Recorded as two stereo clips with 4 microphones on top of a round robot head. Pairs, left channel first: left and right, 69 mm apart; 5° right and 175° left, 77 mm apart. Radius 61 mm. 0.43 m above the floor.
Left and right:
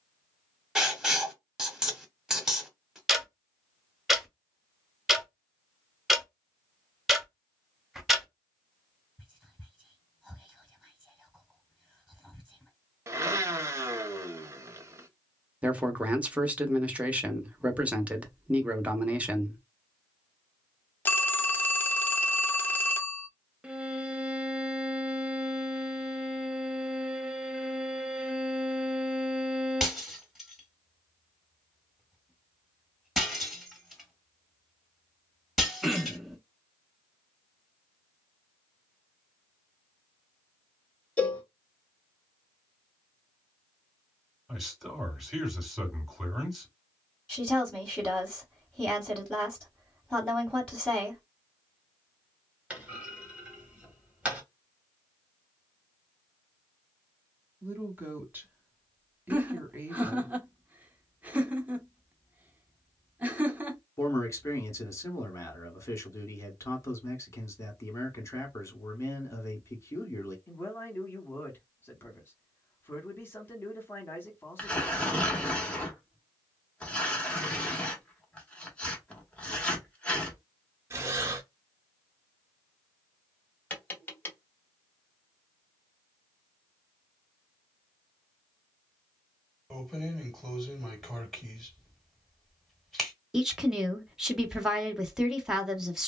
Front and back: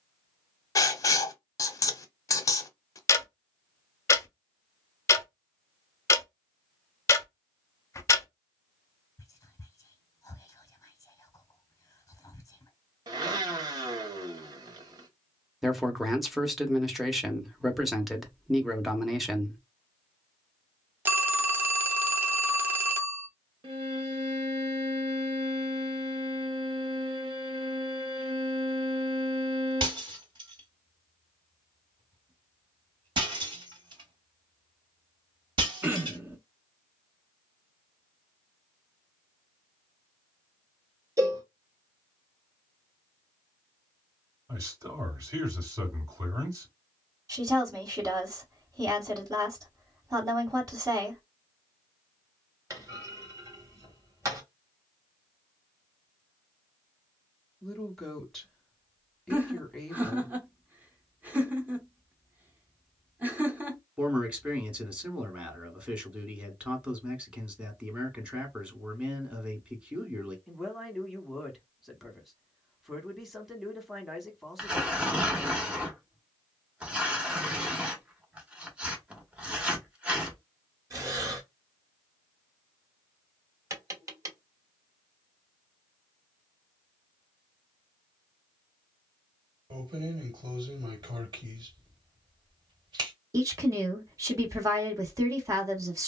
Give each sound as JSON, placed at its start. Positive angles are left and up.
{"t": 0.8, "sound": "writing", "azimuth_deg": -10, "distance_m": 0.8}
{"t": 3.1, "sound": "ticking", "azimuth_deg": -10, "distance_m": 0.6}
{"t": 9.2, "sound": "whispering", "azimuth_deg": 0, "distance_m": 1.1}
{"t": 13.1, "sound": "a blender", "azimuth_deg": -140, "distance_m": 0.6}
{"t": 15.6, "sound": "a man speaking", "azimuth_deg": -95, "distance_m": 0.7}
{"t": 21.1, "sound": "a phone ringing", "azimuth_deg": 130, "distance_m": 0.6}
{"t": 23.6, "sound": "a violin", "azimuth_deg": -165, "distance_m": 0.7}
{"t": 29.8, "sound": "breaking glass", "azimuth_deg": 180, "distance_m": 1.6}
{"t": 35.8, "sound": "throat clearing", "azimuth_deg": -175, "distance_m": 0.7}
{"t": 41.2, "sound": "a cowbell", "azimuth_deg": 155, "distance_m": 1.2}
{"t": 44.5, "sound": "a man speaking", "azimuth_deg": -175, "distance_m": 1.8}
{"t": 47.3, "sound": "a woman speaking", "azimuth_deg": 165, "distance_m": 1.8}
{"t": 52.7, "sound": "a clunk", "azimuth_deg": -155, "distance_m": 1.5}
{"t": 57.6, "sound": "a woman speaking", "azimuth_deg": -80, "distance_m": 1.1}
{"t": 59.3, "sound": "laughter", "azimuth_deg": -135, "distance_m": 0.9}
{"t": 64.0, "sound": "a man speaking", "azimuth_deg": 105, "distance_m": 1.4}
{"t": 70.5, "sound": "a man speaking", "azimuth_deg": 90, "distance_m": 1.2}
{"t": 74.6, "sound": "tearing paper", "azimuth_deg": 125, "distance_m": 1.0}
{"t": 80.9, "sound": "breathing", "azimuth_deg": -140, "distance_m": 0.9}
{"t": 83.7, "sound": "tapping", "azimuth_deg": 145, "distance_m": 1.1}
{"t": 89.7, "sound": "keys jangling", "azimuth_deg": 175, "distance_m": 1.6}
{"t": 93.3, "sound": "a woman speaking", "azimuth_deg": -170, "distance_m": 1.1}